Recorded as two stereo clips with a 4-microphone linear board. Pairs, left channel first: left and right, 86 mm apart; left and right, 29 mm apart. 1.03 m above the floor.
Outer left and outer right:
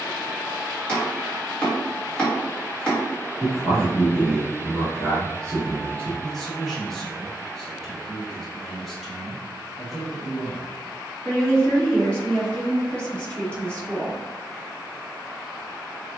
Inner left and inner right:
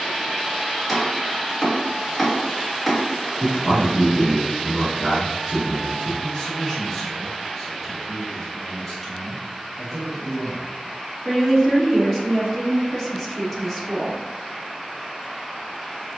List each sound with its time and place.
0.9 s chopping: 10° left (ahead or behind), 2 m
3.4 s a man speaking: 10° left (ahead or behind), 2 m
6.2 s a man speaking: centre (ahead or behind), 1.1 m
11.2 s a woman speaking: 15° left (ahead or behind), 2.0 m